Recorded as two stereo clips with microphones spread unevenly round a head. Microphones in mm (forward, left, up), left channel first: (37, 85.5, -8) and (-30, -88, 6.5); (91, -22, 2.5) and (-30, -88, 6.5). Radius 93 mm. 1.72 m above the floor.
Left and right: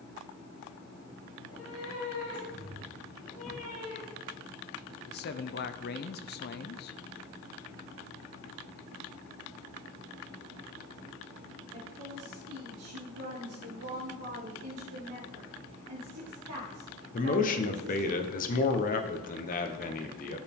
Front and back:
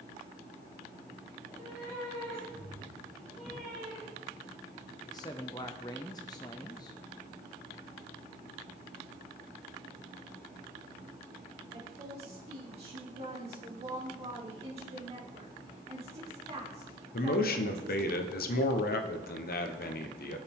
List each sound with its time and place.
1.4 s a cat meowing: 90° left, 4.5 m; by 4.3 s 135° left, 3.5 m
5.1 s a man speaking: 95° left, 0.6 m
11.7 s a woman speaking: 110° right, 2.5 m
17.1 s a man speaking: 20° left, 1.2 m